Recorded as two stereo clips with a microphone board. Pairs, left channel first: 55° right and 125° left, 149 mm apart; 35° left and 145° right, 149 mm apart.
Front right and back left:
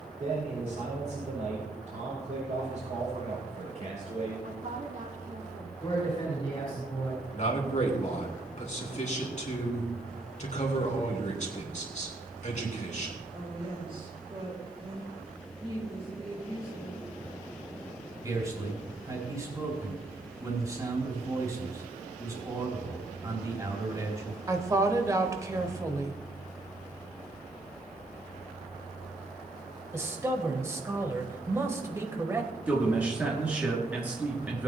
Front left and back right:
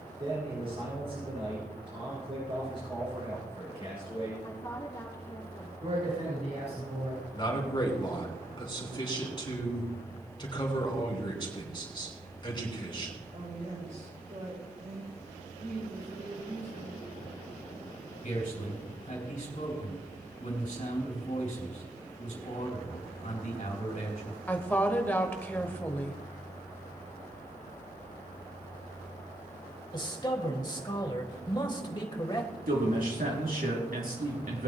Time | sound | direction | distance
0.2 | a man speaking | 165° left | 5.5 m
4.4 | a woman speaking | 100° left | 5 m
5.8 | a man speaking | 110° right | 4 m
7.3 | a man speaking | 25° right | 3 m
13.3 | a woman speaking | straight behind | 6.5 m
18.2 | a man speaking | 60° left | 3.5 m
24.5 | a woman speaking | 100° left | 1.1 m
29.9 | a man speaking | 65° left | 1.5 m
32.7 | a man speaking | 155° right | 3.5 m